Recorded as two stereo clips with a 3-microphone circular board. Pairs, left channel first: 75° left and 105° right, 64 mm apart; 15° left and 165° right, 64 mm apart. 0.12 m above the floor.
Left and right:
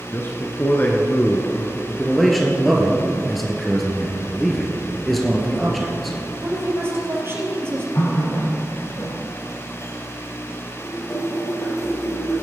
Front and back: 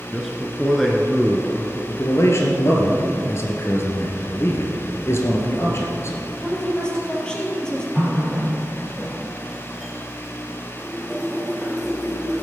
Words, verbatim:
just before they have moved, the relation loving, as it occurs in the believing, is one of the objects. What if he must have changed his mind?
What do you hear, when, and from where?
0.1 s a man speaking: 100° left, 1.2 m
2.0 s a man speaking: 15° right, 2 m
6.4 s a woman speaking: 60° right, 3 m
8.0 s a running tap: 105° left, 1.7 m